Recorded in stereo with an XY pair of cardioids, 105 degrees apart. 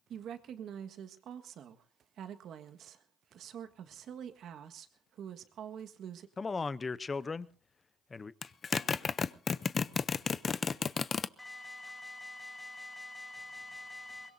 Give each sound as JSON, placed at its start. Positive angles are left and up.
{"t": 0.1, "sound": "a woman speaking", "azimuth_deg": -65, "distance_m": 1.6}
{"t": 6.4, "sound": "a man speaking", "azimuth_deg": 30, "distance_m": 0.7}
{"t": 8.4, "sound": "a zipper", "azimuth_deg": 40, "distance_m": 0.6}
{"t": 11.4, "sound": "an alarm", "azimuth_deg": 10, "distance_m": 5.5}